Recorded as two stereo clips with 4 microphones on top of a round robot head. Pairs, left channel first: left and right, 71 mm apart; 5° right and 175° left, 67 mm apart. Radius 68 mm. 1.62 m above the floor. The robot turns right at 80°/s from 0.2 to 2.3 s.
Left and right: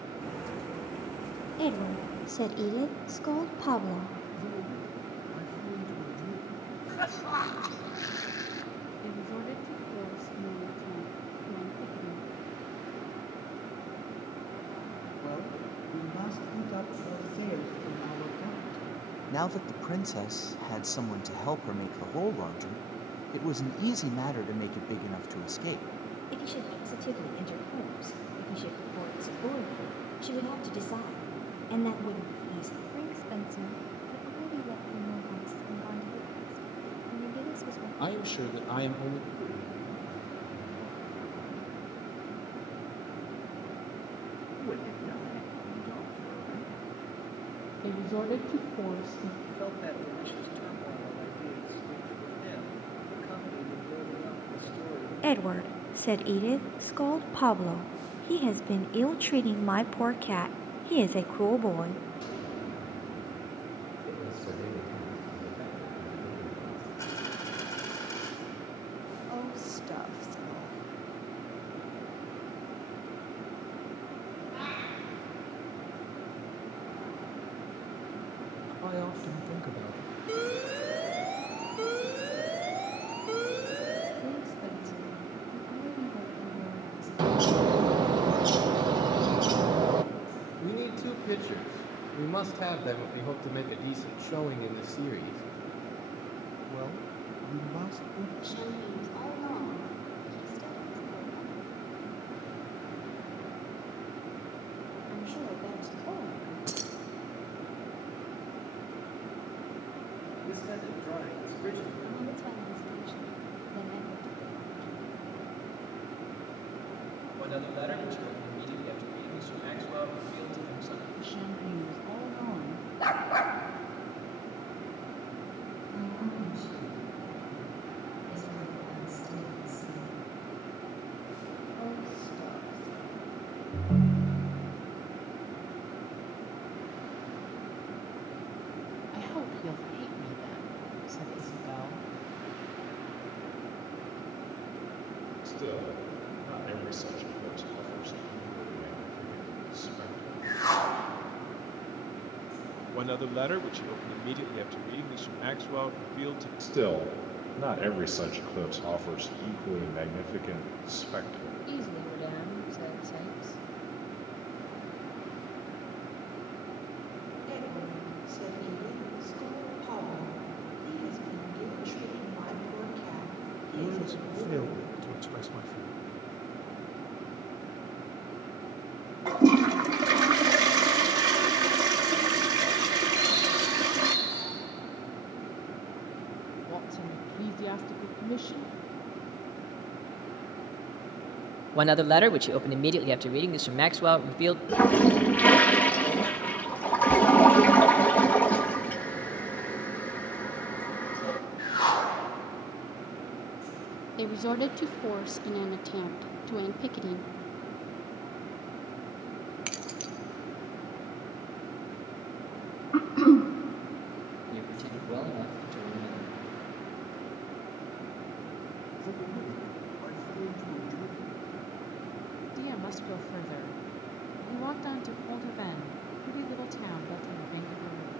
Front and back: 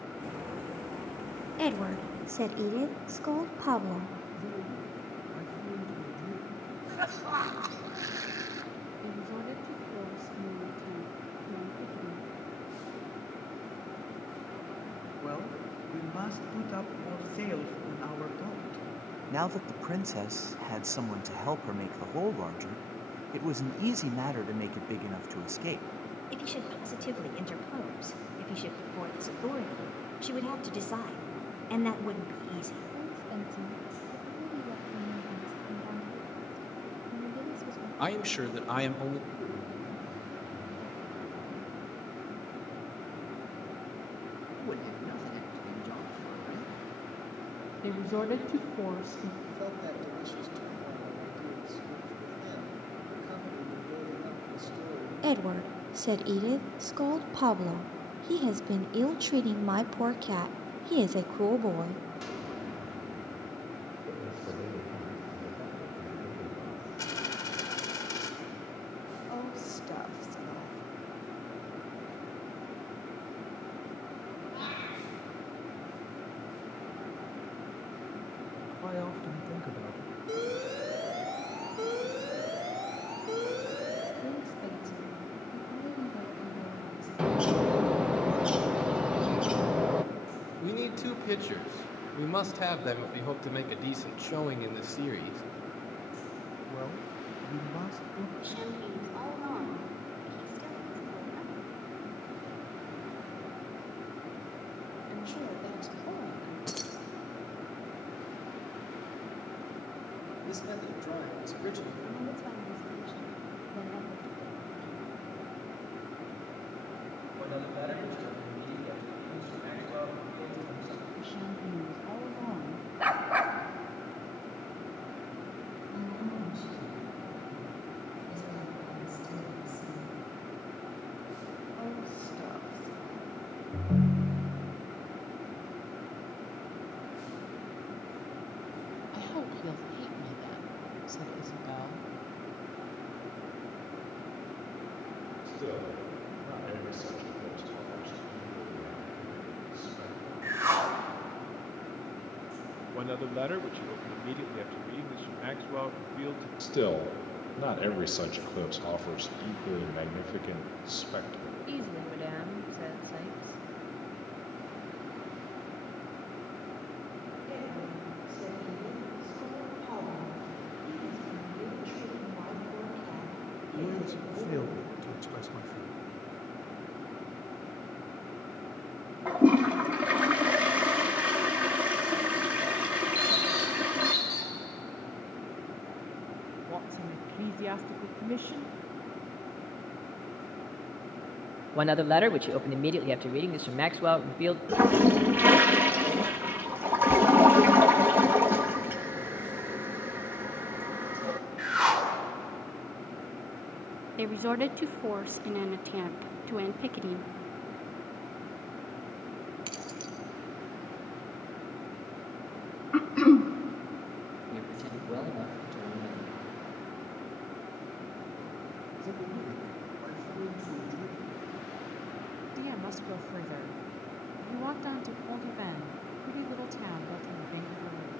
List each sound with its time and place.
1.6 s a woman speaking: 65° left, 0.9 m; by 4.2 s 125° left, 0.9 m
4.4 s a man speaking: 95° right, 2 m
6.9 s a cough: 135° left, 0.6 m
9.0 s a woman speaking: 135° left, 1.1 m
15.2 s a man speaking: 60° left, 2.5 m
19.3 s a man speaking: 125° left, 0.7 m
26.3 s a woman speaking: 65° left, 2.0 m
32.9 s a woman speaking: 150° right, 1.0 m
38.0 s a man speaking: 80° left, 1.3 m
39.3 s a man speaking: 55° right, 3.5 m
44.6 s a man speaking: 25° left, 2 m
47.8 s a woman speaking: 45° left, 1.2 m
49.4 s a man speaking: 155° left, 3.5 m
55.2 s a woman speaking: 155° left, 0.8 m
62.2 s an explosion: 90° left, 5 m
64.1 s a man speaking: 105° right, 5.5 m
67.0 s a dropped coin: 30° left, 3 m
69.3 s a woman speaking: 45° right, 1.1 m
74.5 s a cat meowing: straight ahead, 6 m
78.7 s a man speaking: 90° right, 0.8 m
80.3 s an alarm: 155° right, 4.5 m
84.2 s a woman speaking: 40° right, 2.5 m
87.2 s a bird: 110° right, 0.9 m
90.6 s a man speaking: 40° left, 1.5 m
96.7 s a man speaking: 60° right, 0.9 m
98.4 s a woman speaking: 110° left, 5 m
105.1 s a woman speaking: 20° right, 3 m
106.7 s keys jangling: 90° right, 0.9 m
110.5 s a man speaking: 20° left, 4 m
112.0 s a woman speaking: 90° right, 2.5 m
117.4 s a man speaking: 120° right, 8.5 m
121.2 s a woman speaking: 100° right, 1.0 m
123.0 s a dog barking: 110° left, 2 m
125.9 s a woman speaking: 30° right, 9 m
131.7 s a woman speaking: 60° left, 2.5 m
133.7 s a ringtone: 155° left, 0.6 m
139.1 s a woman speaking: straight ahead, 1.4 m
145.4 s a man speaking: 115° right, 6.5 m
150.4 s a whoosh: 120° left, 4 m
152.9 s a man speaking: 115° right, 0.7 m
156.6 s a man speaking: 30° right, 1.6 m
161.7 s a woman speaking: 110° left, 2 m
167.5 s a woman speaking: 110° right, 8 m
173.8 s a man speaking: 55° right, 1.3 m
179.2 s a toilet flushing: 110° right, 1.7 m
183.2 s a squeak: 30° left, 7.5 m
186.7 s a woman speaking: 115° left, 0.7 m
191.8 s a man speaking: 110° right, 0.7 m
194.7 s a toilet flushing: 140° left, 1.0 m
201.6 s a whoosh: 95° left, 4 m
204.2 s a woman speaking: 115° left, 0.8 m
209.7 s keys jangling: 165° right, 1.5 m
212.9 s throat clearing: 60° left, 1.2 m
214.5 s a man speaking: 100° right, 3 m
219.0 s a man speaking: 120° left, 3.5 m
222.6 s a woman speaking: 130° left, 1.4 m